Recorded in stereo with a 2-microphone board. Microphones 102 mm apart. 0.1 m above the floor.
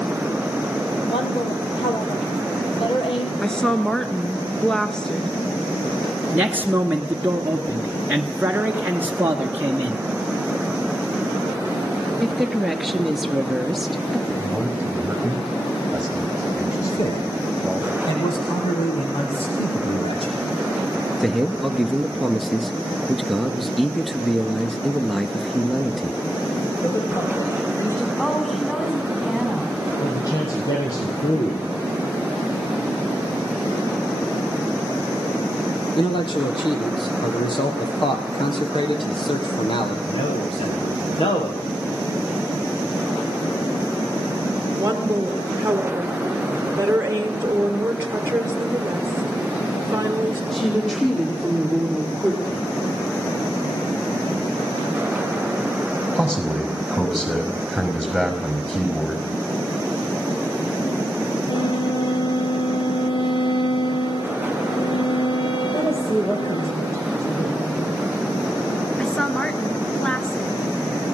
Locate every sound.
1.1 s a woman speaking: 55° left (ahead or behind), 4 m
3.4 s a woman speaking: 10° left (ahead or behind), 1.2 m
6.3 s a man speaking: 20° right (ahead or behind), 1.3 m
12.2 s a woman speaking: 5° right (ahead or behind), 1.4 m
14.3 s a man speaking: 10° right (ahead or behind), 5.5 m
16.8 s a man speaking: 60° left (ahead or behind), 4.5 m
21.2 s a man speaking: centre (ahead or behind), 1.3 m
26.8 s a man speaking: 35° left (ahead or behind), 7.5 m
28.2 s a woman speaking: 10° left (ahead or behind), 8.5 m
30.0 s a man speaking: 40° left (ahead or behind), 3.5 m
36.0 s a man speaking: 50° left (ahead or behind), 3.5 m
40.1 s a man speaking: 65° left (ahead or behind), 8.5 m
44.8 s a woman speaking: 20° right (ahead or behind), 1.9 m
50.5 s a woman speaking: centre (ahead or behind), 5 m
56.1 s a man speaking: 5° left (ahead or behind), 4.5 m
61.5 s a violin: 55° left (ahead or behind), 1.6 m
65.7 s a woman speaking: 30° left (ahead or behind), 6.5 m
69.0 s a woman speaking: 10° left (ahead or behind), 1.7 m